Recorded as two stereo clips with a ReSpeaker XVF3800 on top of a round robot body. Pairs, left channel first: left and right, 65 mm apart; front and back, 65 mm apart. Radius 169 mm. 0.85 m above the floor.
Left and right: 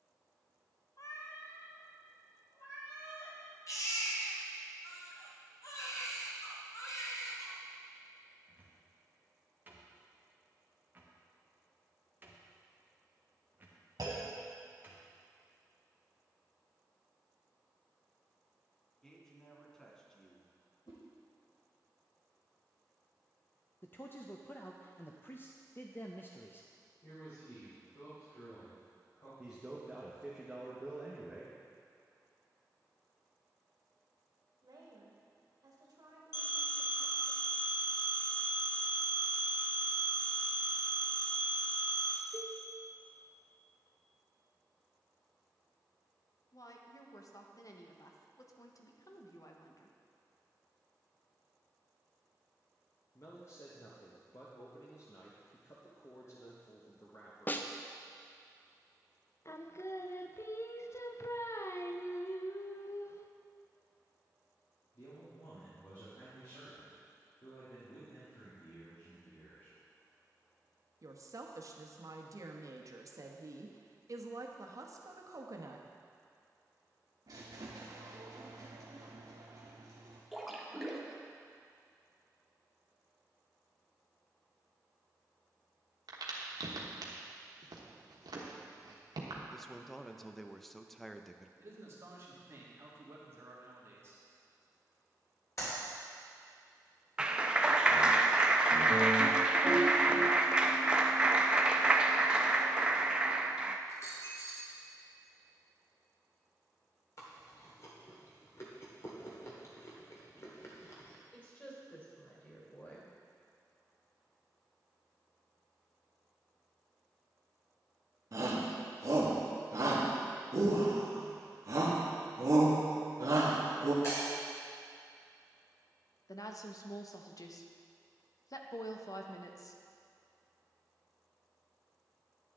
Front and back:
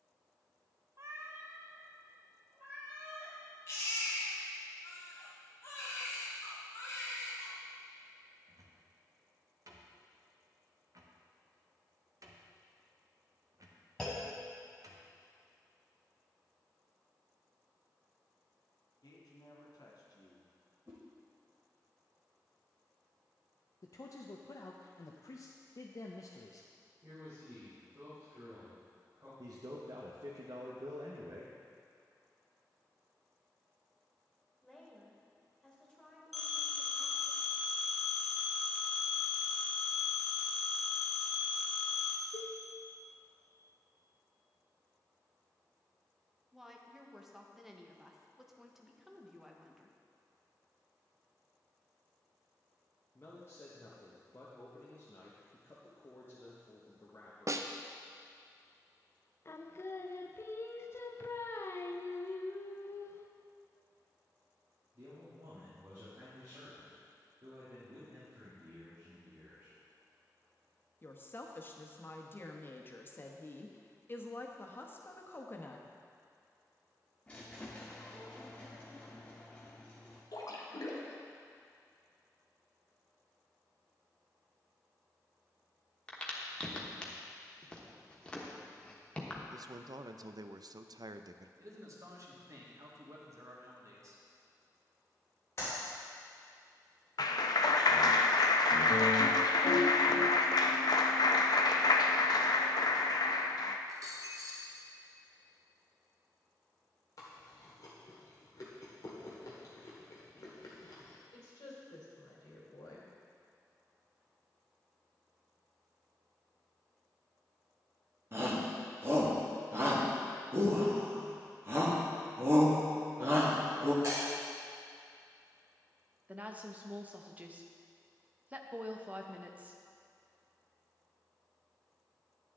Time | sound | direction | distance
1.0 | a cat meowing | 135° left | 0.5 m
3.7 | a baby crying | 50° left | 1.6 m
8.5 | a cupboard door | 150° right | 1.3 m
14.0 | a clunk | 75° right | 0.9 m
19.0 | a man speaking | 10° left | 2.5 m
20.9 | a whoosh | 120° left | 0.7 m
23.8 | a man speaking | 35° left | 0.7 m
27.0 | a man speaking | 125° left | 3.5 m
29.4 | a man speaking | 170° right | 1.1 m
34.6 | a woman speaking | 75° right | 1.9 m
36.3 | a phone ringing | 90° left | 1.2 m
42.3 | a cowbell | straight ahead | 0.7 m
46.5 | a woman speaking | 95° left | 1.2 m
53.1 | a man speaking | 50° left | 1.4 m
57.5 | a snare drum | 150° left | 0.7 m
59.5 | singing | 45° left | 0.6 m
64.9 | a man speaking | 135° left | 2.5 m
71.0 | a woman speaking | 55° right | 1.2 m
77.3 | a squeak | 70° right | 0.5 m
80.3 | a splash | straight ahead | 1.7 m
86.1 | a crack | 75° right | 1.2 m
89.5 | a man speaking | 175° left | 0.6 m
91.6 | a man speaking | 140° right | 2.0 m
95.6 | a clap | 50° left | 3.5 m
97.2 | a clap | 15° right | 0.7 m
103.9 | a dropped coin | 145° left | 0.6 m
107.2 | chewing | 45° left | 1.4 m
111.3 | a woman speaking | 30° left | 3 m
118.3 | a shout | 130° right | 1.8 m
124.0 | breaking glass | 135° left | 4.5 m
126.3 | a woman speaking | 115° left | 0.9 m